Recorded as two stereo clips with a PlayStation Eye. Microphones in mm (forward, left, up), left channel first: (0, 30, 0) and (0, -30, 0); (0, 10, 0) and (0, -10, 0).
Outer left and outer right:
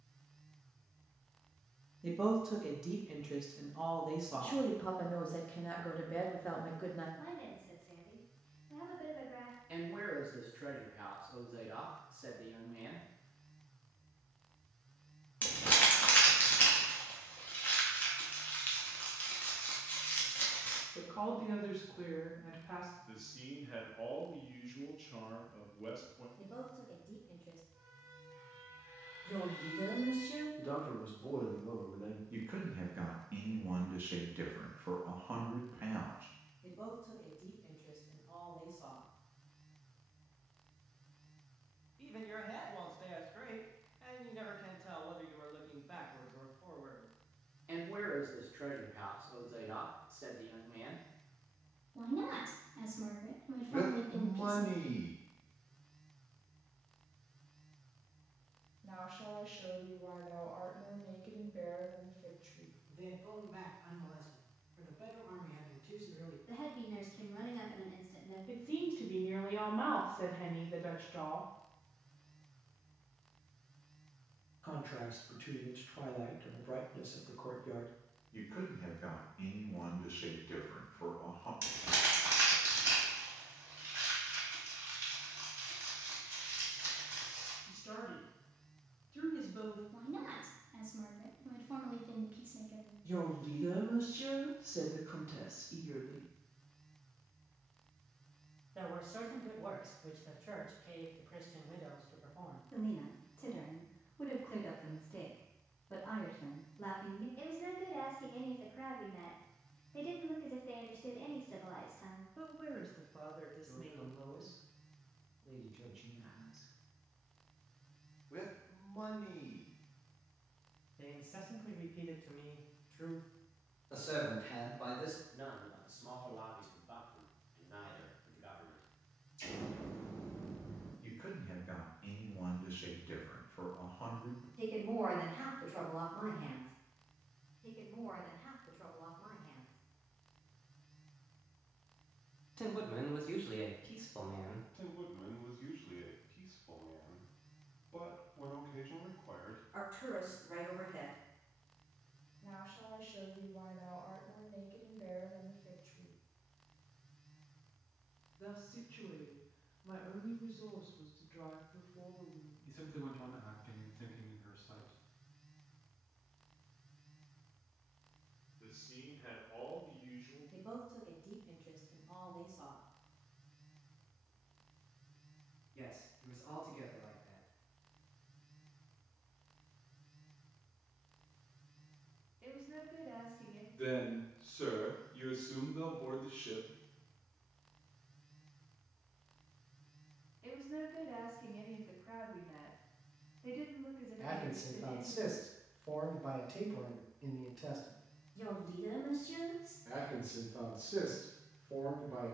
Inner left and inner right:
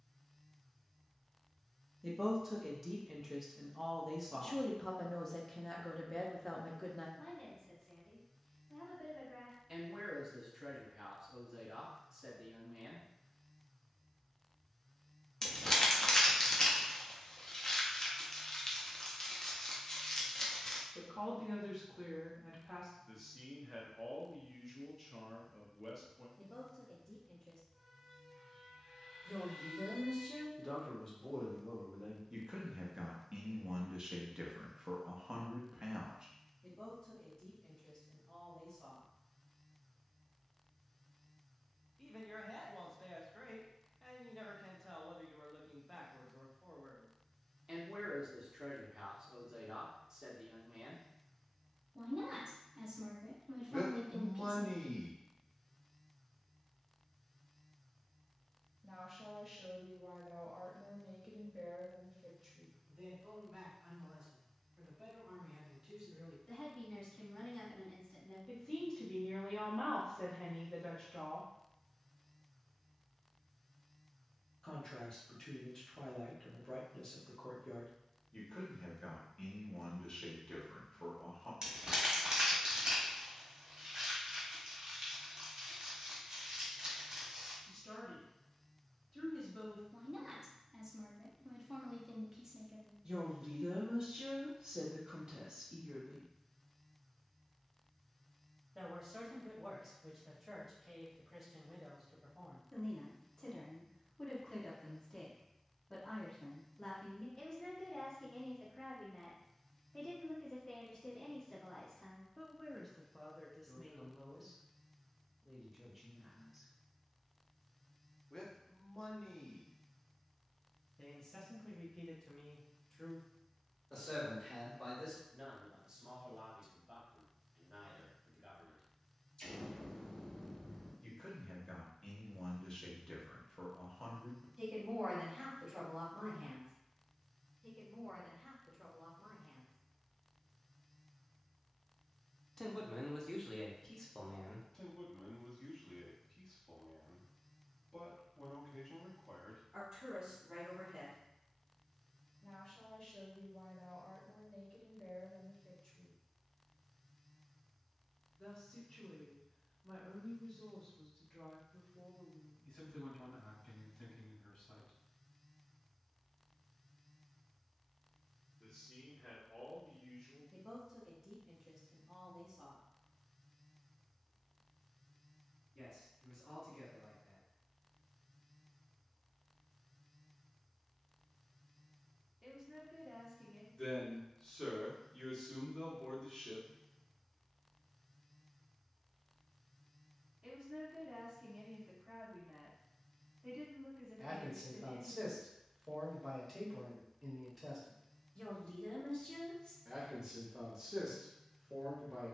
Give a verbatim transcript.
They both took a deep interest in all they saw. Surely Papa knows I cannot go to bed without my good night. Mine didn't, said Sandy. We have a bit of a draft. And where is this treasure house, O Zadok? Said the young man. But called the others clear and passed. The scene had all the usual charm of West Point. They both took a deep interest. Your liver, monsieur? The doctor was boiling over with egg. You couldn't have got anyone to shape different for a hundred pounds. They both took a deep interest in all they saw. Even your head won't stand straight, and you never can tell whether you are looking backwards or forward. And where is this treasure house, O Zadok? Said the young man. Why not? Asked Margaret, who had finally been money. Now shall I show thee why thou art more naked and bare than the fig tree. They had fallen back unmolested, for the federal army had been too severely. The head bee nurse came running up in an instant and... It seems to be nearly all mouth, said Henny, the Dutch doll. Contrast between its twilight and the brightness of the courtyard. You couldn't have got anyone to shape different for a hundred. He started, threw his bow. Why not? Asked Margaret, who had formerly been the peacemaker. Your liver, monsieur? Said the Comtesse eagerly. There were certain good works which the church gave to Christian widows to perform. Selina, tittering, would have cleared up the mistake, but Ireton, laughingly... It was no good asking any of the crowd we met. They didn't look as if they understood any civilized tongue. But where is the father at this meeting, Lois? Lady Georgina asked. With money. They incessantly repeated to me, truth. A servant had, by this... None of the small lobbies to Buckton, and neither for the government. You couldn't have got anyone to shape different for a hundred... Taken more than half the trouble off my hands. Taken more than half the trouble off my hands. Tin Woodman was usually a peaceful man. Tin Woodman was usually a peaceful man. But when occasion required... Arcturus right overhead. Now shall I show thee why thou art more naked and bare than the fig tree. Thus situated, my only resource was to drive before the wind. He simply went on acting and thinking in her sight. The scene had all the usual... They both took a deep interest in all they saw. Yes, he was altogether like that. It was no good asking any... Then, sir, you assume they'll board the ship? It was no good asking any of the crowd we met. They didn't look as if Atkinson they understood found cysts formed by a tapeworm in the intestine. Your liver, monsieur? Atkinson found cysts formed by a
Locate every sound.
2.0 s a woman speaking: 5° right (ahead or behind), 0.6 m
4.3 s a woman speaking: 20° left (ahead or behind), 0.5 m
7.2 s a woman speaking: 50° left (ahead or behind), 1.6 m
9.7 s a man speaking: 30° right (ahead or behind), 1.3 m
15.4 s crumpling: 30° left (ahead or behind), 0.5 m
20.9 s a woman speaking: 5° left (ahead or behind), 0.9 m
23.1 s a man speaking: centre (ahead or behind), 0.6 m
26.4 s a woman speaking: 30° left (ahead or behind), 0.5 m
27.7 s a squeak: 40° right (ahead or behind), 1.1 m
29.2 s a woman speaking: 30° right (ahead or behind), 1.4 m
30.6 s a man speaking: 25° left (ahead or behind), 0.8 m
32.3 s a man speaking: 35° right (ahead or behind), 0.6 m
36.6 s a woman speaking: 45° left (ahead or behind), 1.5 m
42.0 s a man speaking: 10° left (ahead or behind), 0.6 m
47.7 s a man speaking: 35° right (ahead or behind), 0.8 m
52.0 s a woman speaking: 45° right (ahead or behind), 0.9 m
53.7 s a man speaking: 25° left (ahead or behind), 0.8 m
58.8 s a woman speaking: 5° right (ahead or behind), 0.8 m
62.9 s a man speaking: 50° right (ahead or behind), 1.3 m
66.5 s a woman speaking: 60° left (ahead or behind), 1.6 m
68.5 s a woman speaking: 30° left (ahead or behind), 0.8 m
74.6 s a man speaking: 35° left (ahead or behind), 0.9 m
78.3 s a man speaking: 45° left (ahead or behind), 1.0 m
81.6 s crumpling: 45° right (ahead or behind), 1.1 m
87.7 s a woman speaking: 20° left (ahead or behind), 1.1 m
89.9 s a woman speaking: 25° right (ahead or behind), 0.8 m
93.0 s a woman speaking: 45° right (ahead or behind), 1.3 m
98.8 s a man speaking: 10° right (ahead or behind), 1.1 m
102.7 s a woman speaking: 30° left (ahead or behind), 0.9 m
107.4 s a woman speaking: 35° left (ahead or behind), 1.0 m
112.4 s a woman speaking: 5° left (ahead or behind), 0.5 m
113.7 s a woman speaking: 5° right (ahead or behind), 0.8 m
118.3 s a man speaking: 35° left (ahead or behind), 0.6 m
121.0 s a man speaking: 25° left (ahead or behind), 0.7 m
123.9 s a man speaking: 30° left (ahead or behind), 1.6 m
125.3 s a man speaking: 35° right (ahead or behind), 1.1 m
129.4 s an explosion: 50° left (ahead or behind), 1.2 m
131.0 s a man speaking: 35° left (ahead or behind), 0.7 m
134.6 s a woman speaking: 45° right (ahead or behind), 1.1 m
137.6 s a woman speaking: 20° left (ahead or behind), 0.7 m
142.6 s a man speaking: 20° left (ahead or behind), 0.6 m
144.7 s a man speaking: 20° left (ahead or behind), 1.0 m
149.7 s a woman speaking: 30° right (ahead or behind), 1.1 m
152.4 s a woman speaking: 45° left (ahead or behind), 1.6 m
158.4 s a woman speaking: 35° left (ahead or behind), 1.0 m
162.6 s a man speaking: 55° left (ahead or behind), 1.5 m
168.6 s a man speaking: 40° left (ahead or behind), 1.3 m
170.5 s a woman speaking: 20° right (ahead or behind), 0.7 m
175.8 s a man speaking: 15° left (ahead or behind), 1.5 m
182.4 s a woman speaking: 20° right (ahead or behind), 0.7 m
183.8 s a man speaking: 25° left (ahead or behind), 1.6 m
190.4 s a woman speaking: 40° right (ahead or behind), 1.6 m
194.2 s a man speaking: centre (ahead or behind), 1.1 m
198.3 s a woman speaking: 60° left (ahead or behind), 1.0 m
199.8 s a man speaking: 30° right (ahead or behind), 1.1 m